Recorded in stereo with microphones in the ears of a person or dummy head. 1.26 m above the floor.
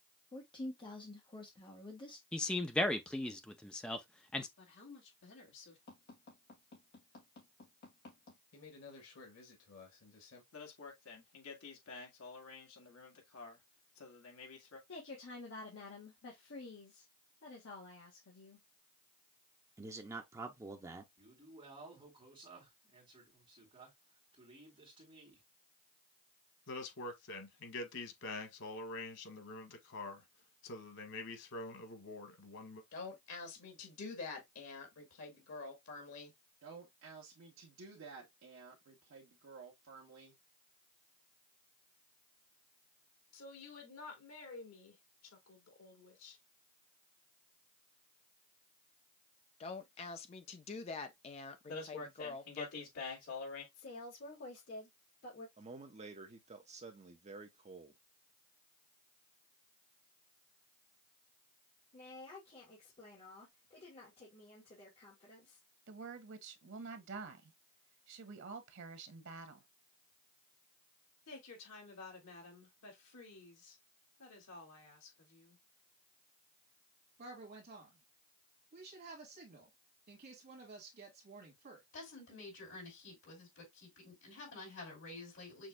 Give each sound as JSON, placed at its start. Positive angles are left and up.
{"t": 0.3, "sound": "a woman speaking", "side_deg": 25, "distance_m": 1.8}
{"t": 2.3, "sound": "a man speaking", "side_deg": 5, "distance_m": 0.6}
{"t": 4.6, "sound": "a woman speaking", "side_deg": 70, "distance_m": 3.0}
{"t": 5.9, "sound": "tapping", "side_deg": 55, "distance_m": 2.5}
{"t": 8.5, "sound": "a man speaking", "side_deg": 75, "distance_m": 1.7}
{"t": 10.5, "sound": "a man speaking", "side_deg": 80, "distance_m": 2.0}
{"t": 14.9, "sound": "a woman speaking", "side_deg": 70, "distance_m": 1.7}
{"t": 19.8, "sound": "a man speaking", "side_deg": -15, "distance_m": 0.6}
{"t": 21.2, "sound": "a man speaking", "side_deg": -25, "distance_m": 2.5}
{"t": 26.7, "sound": "a man speaking", "side_deg": 60, "distance_m": 1.6}
{"t": 32.9, "sound": "a woman speaking", "side_deg": 80, "distance_m": 2.0}
{"t": 36.6, "sound": "a woman speaking", "side_deg": -75, "distance_m": 1.4}
{"t": 43.3, "sound": "a woman speaking", "side_deg": 90, "distance_m": 2.5}
{"t": 49.6, "sound": "a woman speaking", "side_deg": 35, "distance_m": 0.8}
{"t": 51.7, "sound": "a man speaking", "side_deg": 75, "distance_m": 4.0}
{"t": 53.7, "sound": "a woman speaking", "side_deg": 70, "distance_m": 3.5}
{"t": 55.6, "sound": "a man speaking", "side_deg": -35, "distance_m": 0.9}
{"t": 61.9, "sound": "a woman speaking", "side_deg": 35, "distance_m": 2.0}
{"t": 65.9, "sound": "a woman speaking", "side_deg": -65, "distance_m": 1.2}
{"t": 71.3, "sound": "a woman speaking", "side_deg": 80, "distance_m": 3.0}
{"t": 77.2, "sound": "a woman speaking", "side_deg": -45, "distance_m": 2.5}
{"t": 81.9, "sound": "a woman speaking", "side_deg": 70, "distance_m": 4.5}